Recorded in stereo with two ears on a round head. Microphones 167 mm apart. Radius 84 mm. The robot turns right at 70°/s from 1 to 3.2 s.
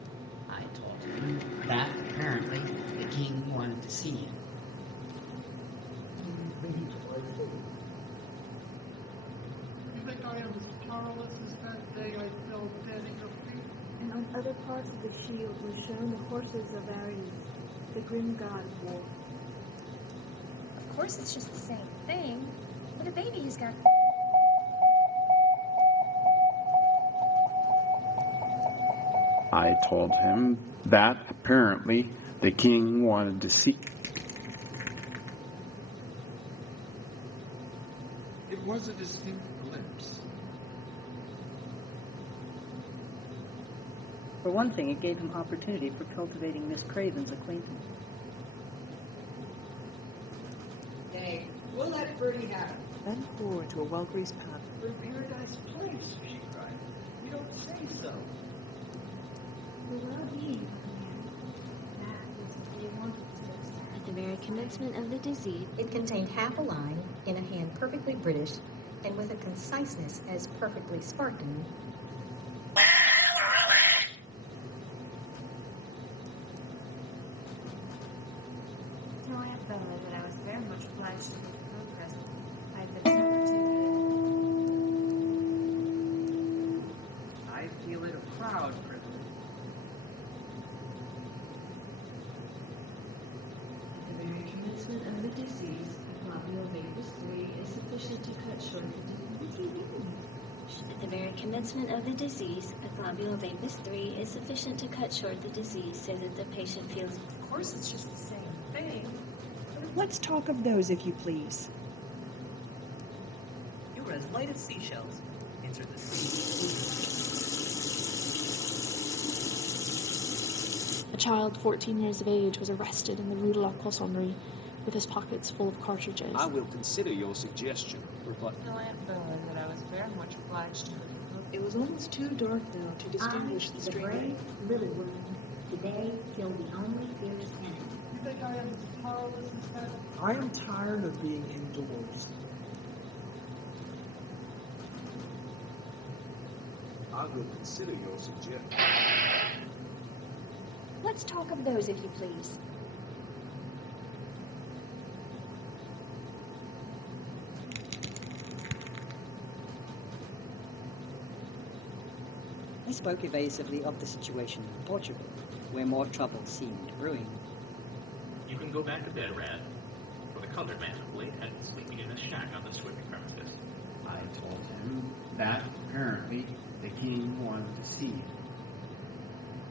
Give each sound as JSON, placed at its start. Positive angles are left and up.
{"t": 0.5, "sound": "a man speaking", "azimuth_deg": -90, "distance_m": 3.0}
{"t": 6.1, "sound": "a man speaking", "side_deg": 35, "distance_m": 6.5}
{"t": 9.9, "sound": "a man speaking", "side_deg": -70, "distance_m": 7.0}
{"t": 14.0, "sound": "a woman speaking", "side_deg": -15, "distance_m": 1.5}
{"t": 20.8, "sound": "a woman speaking", "side_deg": 50, "distance_m": 1.4}
{"t": 23.9, "sound": "an alarm", "side_deg": -30, "distance_m": 4.5}
{"t": 29.5, "sound": "a man speaking", "side_deg": 15, "distance_m": 0.6}
{"t": 33.8, "sound": "crushing", "side_deg": -15, "distance_m": 1.6}
{"t": 38.5, "sound": "a man speaking", "side_deg": -60, "distance_m": 3.5}
{"t": 44.4, "sound": "a man speaking", "side_deg": 10, "distance_m": 1.0}
{"t": 51.1, "sound": "a woman speaking", "side_deg": -35, "distance_m": 7.5}
{"t": 53.0, "sound": "a woman speaking", "side_deg": 15, "distance_m": 0.6}
{"t": 54.8, "sound": "a man speaking", "side_deg": -10, "distance_m": 7.5}
{"t": 59.9, "sound": "a woman speaking", "side_deg": -30, "distance_m": 6.0}
{"t": 63.9, "sound": "a woman speaking", "side_deg": 5, "distance_m": 0.7}
{"t": 65.8, "sound": "a woman speaking", "side_deg": -55, "distance_m": 2.0}
{"t": 72.8, "sound": "a shout", "side_deg": -10, "distance_m": 1.5}
{"t": 79.2, "sound": "a woman speaking", "side_deg": -45, "distance_m": 6.0}
{"t": 83.0, "sound": "a guitar", "side_deg": 30, "distance_m": 2.5}
{"t": 87.5, "sound": "a man speaking", "side_deg": -60, "distance_m": 3.5}
{"t": 93.9, "sound": "a woman speaking", "side_deg": -65, "distance_m": 7.0}
{"t": 99.3, "sound": "a woman speaking", "side_deg": -65, "distance_m": 4.5}
{"t": 100.9, "sound": "a woman speaking", "side_deg": 35, "distance_m": 2.0}
{"t": 107.3, "sound": "a woman speaking", "side_deg": 45, "distance_m": 4.5}
{"t": 110.0, "sound": "a woman speaking", "side_deg": -40, "distance_m": 0.7}
{"t": 113.9, "sound": "a man speaking", "side_deg": 45, "distance_m": 2.5}
{"t": 116.0, "sound": "a running tap", "side_deg": 15, "distance_m": 0.5}
{"t": 121.1, "sound": "a woman speaking", "side_deg": 30, "distance_m": 0.7}
{"t": 126.3, "sound": "a man speaking", "side_deg": 25, "distance_m": 1.1}
{"t": 128.6, "sound": "a woman speaking", "side_deg": -70, "distance_m": 3.0}
{"t": 131.5, "sound": "a woman speaking", "side_deg": 45, "distance_m": 1.7}
{"t": 133.2, "sound": "a woman speaking", "side_deg": -75, "distance_m": 5.0}
{"t": 138.1, "sound": "a man speaking", "side_deg": -5, "distance_m": 5.0}
{"t": 140.2, "sound": "a woman speaking", "side_deg": -15, "distance_m": 3.0}
{"t": 147.1, "sound": "a man speaking", "side_deg": -20, "distance_m": 2.0}
{"t": 148.7, "sound": "dishes clattering", "side_deg": -45, "distance_m": 0.5}
{"t": 151.0, "sound": "a woman speaking", "side_deg": 25, "distance_m": 1.8}
{"t": 157.7, "sound": "crushing", "side_deg": -35, "distance_m": 1.2}
{"t": 162.9, "sound": "a man speaking", "side_deg": 35, "distance_m": 0.7}
{"t": 168.5, "sound": "a man speaking", "side_deg": -75, "distance_m": 5.5}
{"t": 174.1, "sound": "a man speaking", "side_deg": -45, "distance_m": 3.5}